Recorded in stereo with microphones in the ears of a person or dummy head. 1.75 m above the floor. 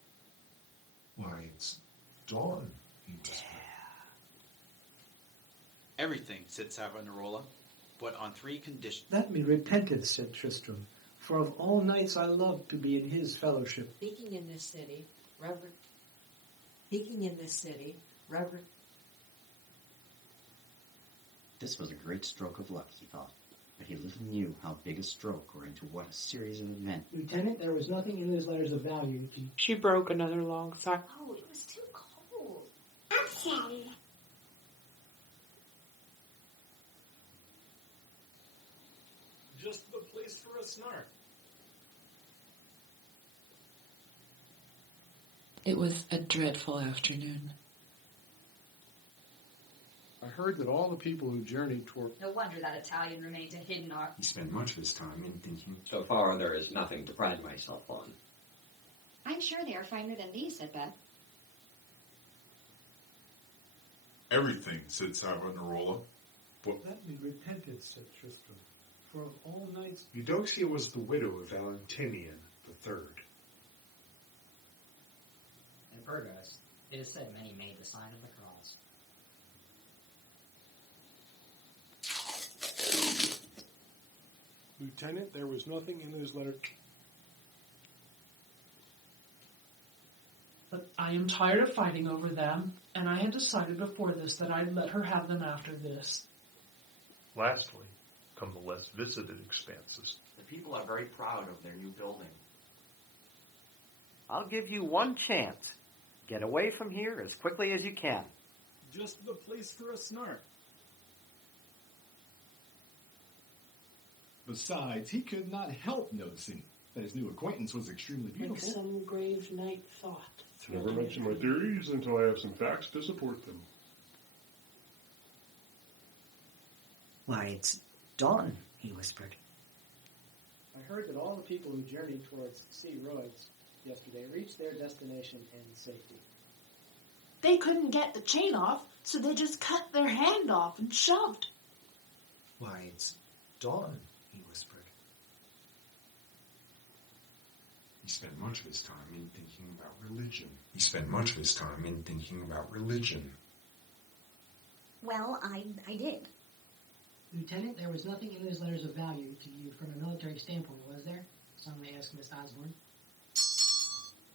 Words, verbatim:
Why, it's dawn. He whispered. Yeah. Everything, said Savonarola, but on three conditions. Let me repenteth, said Tristram, for of all knights I love to be in his fellowship. Speaking in this city, Reverend. Speaking in this city, Reverend. This was a great stroke of luck, he thought, but he little knew how big a stroke or into what a series of events. Lieutenant, there was nothing in those letters of value. To... She broke another long sigh. Oh, it was too cold. Upsetting. Just the place for a snark. It was a dreadful afternoon. I heard that all the people who journeyed toward... No wonder that Italian remained a hidden art. He spent much of his time in thinking... So far, there is nothing to pride myself on. I'm sure they are finer than these, said Beth. Everything, said Savonarola. But... Let me repent it, said Tristram. For of all knights... Eudoxia was the widow of Valentinian the Third. In Burgos, it is said many made the sign of the cross. Lieutenant, there was nothing in those letters. But I am tired of fighting over them, and I had decided before this that I'd let her have them after this. Lastly, come the less visited expanses. The people are very proud of their new building. I'll give you one chance. Get away from here as quickly as you can. Just the place for a snark. Besides, he could not help noticing that his new acquaintance was extremely beautiful. Like some grave night thought. Never mention my theories until I have some facts to support them. Why, it's dawn, he whispered. I heard that all the people who journeyed towards Sea Royds yesterday reached their destination in safety. They couldn't get the chain off, so they just cut their hand off and shoved. Why, it's dawn, he whispered. He spent much of his time in thinking about religion. He spent much of his time in thinking about religion. Well, I, I did. Lieutenant, there was nothing in those letters of value to you from a military standpoint, was there? Some may ask Miss Osborne.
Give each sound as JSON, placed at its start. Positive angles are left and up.
{"t": 1.2, "sound": "a man speaking", "side_deg": 50, "distance_m": 2.5}
{"t": 3.2, "sound": "whispering", "side_deg": -55, "distance_m": 1.0}
{"t": 6.0, "sound": "a man speaking", "side_deg": 0, "distance_m": 0.7}
{"t": 9.1, "sound": "a man speaking", "side_deg": -75, "distance_m": 1.0}
{"t": 14.0, "sound": "a woman speaking", "side_deg": -35, "distance_m": 1.2}
{"t": 16.9, "sound": "a woman speaking", "side_deg": 60, "distance_m": 1.9}
{"t": 21.6, "sound": "a man speaking", "side_deg": -20, "distance_m": 1.3}
{"t": 27.1, "sound": "a man speaking", "side_deg": 30, "distance_m": 1.1}
{"t": 29.6, "sound": "a woman speaking", "side_deg": 5, "distance_m": 0.6}
{"t": 31.1, "sound": "a woman speaking", "side_deg": 0, "distance_m": 1.1}
{"t": 33.1, "sound": "a child speaking", "side_deg": 30, "distance_m": 1.0}
{"t": 39.5, "sound": "a man speaking", "side_deg": 60, "distance_m": 2.5}
{"t": 45.6, "sound": "a woman speaking", "side_deg": -30, "distance_m": 0.6}
{"t": 50.2, "sound": "a man speaking", "side_deg": 55, "distance_m": 0.5}
{"t": 52.2, "sound": "a woman speaking", "side_deg": 60, "distance_m": 2.5}
{"t": 54.2, "sound": "a man speaking", "side_deg": 70, "distance_m": 1.4}
{"t": 55.9, "sound": "a man speaking", "side_deg": 35, "distance_m": 1.0}
{"t": 59.2, "sound": "a woman speaking", "side_deg": -45, "distance_m": 1.0}
{"t": 64.3, "sound": "a man speaking", "side_deg": 60, "distance_m": 1.3}
{"t": 66.8, "sound": "a man speaking", "side_deg": -70, "distance_m": 1.4}
{"t": 70.1, "sound": "a man speaking", "side_deg": 55, "distance_m": 1.4}
{"t": 75.9, "sound": "a man speaking", "side_deg": 25, "distance_m": 2.0}
{"t": 82.0, "sound": "tape being pulled", "side_deg": 0, "distance_m": 0.6}
{"t": 84.8, "sound": "a man speaking", "side_deg": -20, "distance_m": 0.6}
{"t": 86.6, "sound": "a finger snap", "side_deg": -10, "distance_m": 0.9}
{"t": 90.7, "sound": "a woman speaking", "side_deg": -30, "distance_m": 1.0}
{"t": 97.3, "sound": "a man speaking", "side_deg": -10, "distance_m": 1.0}
{"t": 100.4, "sound": "a man speaking", "side_deg": 20, "distance_m": 1.4}
{"t": 104.3, "sound": "a man speaking", "side_deg": 5, "distance_m": 0.5}
{"t": 108.8, "sound": "a man speaking", "side_deg": 70, "distance_m": 2.0}
{"t": 114.5, "sound": "a man speaking", "side_deg": 0, "distance_m": 0.7}
{"t": 118.4, "sound": "a woman speaking", "side_deg": 50, "distance_m": 2.5}
{"t": 120.7, "sound": "a man speaking", "side_deg": -40, "distance_m": 0.7}
{"t": 127.3, "sound": "a man speaking", "side_deg": -60, "distance_m": 0.7}
{"t": 130.7, "sound": "a man speaking", "side_deg": -50, "distance_m": 0.9}
{"t": 137.4, "sound": "a woman speaking", "side_deg": 70, "distance_m": 0.8}
{"t": 142.6, "sound": "a man speaking", "side_deg": 75, "distance_m": 0.9}
{"t": 148.0, "sound": "a man speaking", "side_deg": 30, "distance_m": 2.5}
{"t": 150.7, "sound": "a man speaking", "side_deg": 55, "distance_m": 1.0}
{"t": 155.0, "sound": "a woman speaking", "side_deg": -15, "distance_m": 0.7}
{"t": 157.3, "sound": "a man speaking", "side_deg": -55, "distance_m": 2.0}
{"t": 163.3, "sound": "a bell", "side_deg": -45, "distance_m": 1.1}